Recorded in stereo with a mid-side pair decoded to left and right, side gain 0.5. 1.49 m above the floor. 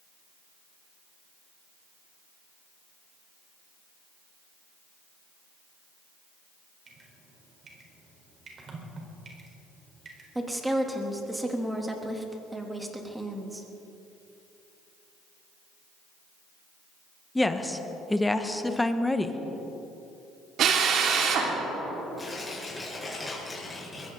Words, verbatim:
Like skeletons, the sycamores uplift their wasted hands. Yes, it asks if I'm ready.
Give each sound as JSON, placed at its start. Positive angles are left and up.
{"t": 6.9, "sound": "dripping", "azimuth_deg": -40, "distance_m": 4.0}
{"t": 10.3, "sound": "a woman speaking", "azimuth_deg": -10, "distance_m": 3.0}
{"t": 17.4, "sound": "a woman speaking", "azimuth_deg": 10, "distance_m": 1.3}
{"t": 20.6, "sound": "a drill", "azimuth_deg": -65, "distance_m": 2.5}
{"t": 22.2, "sound": "tearing paper", "azimuth_deg": 15, "distance_m": 7.5}